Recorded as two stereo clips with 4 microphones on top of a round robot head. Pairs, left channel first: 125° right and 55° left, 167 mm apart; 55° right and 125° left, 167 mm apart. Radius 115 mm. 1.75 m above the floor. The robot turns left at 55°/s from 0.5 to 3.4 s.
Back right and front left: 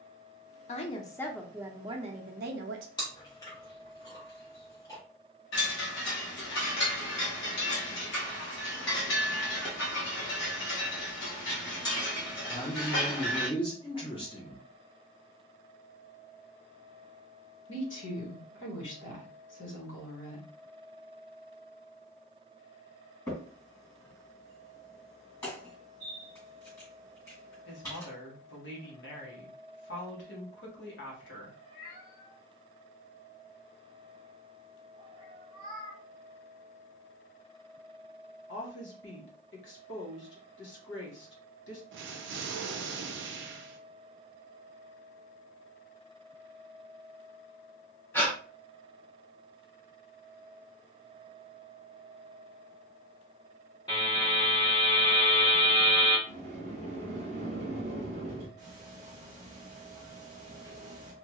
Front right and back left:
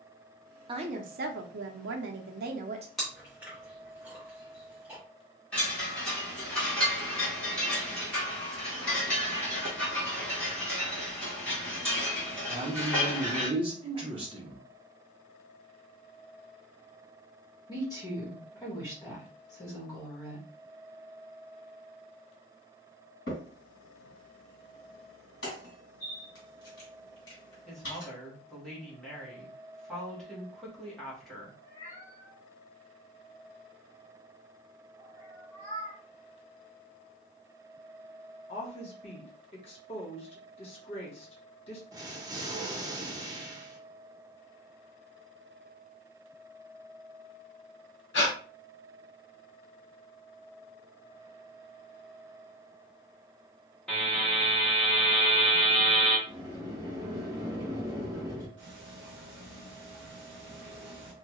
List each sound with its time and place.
0.7 s a woman speaking: 175° right, 0.5 m; by 2.9 s 65° left, 0.5 m
3.0 s chewing: 145° right, 0.7 m; by 5.0 s 170° right, 0.7 m
5.5 s a chime: 140° right, 1.4 m
12.5 s a man speaking: straight behind, 0.8 m
17.7 s a woman speaking: 125° right, 1.3 m
23.3 s a crack: 55° right, 2.0 m
27.7 s a woman speaking: 145° right, 1.3 m
31.6 s a cat meowing: 105° right, 1.1 m
38.5 s a woman speaking: 115° right, 1.2 m
41.9 s an explosion: 55° left, 0.6 m
48.1 s breathing: 45° right, 0.9 m
53.9 s a buzzer: 135° right, 0.9 m
56.3 s a sliding door: 70° left, 0.6 m
58.6 s ticking: 120° left, 0.7 m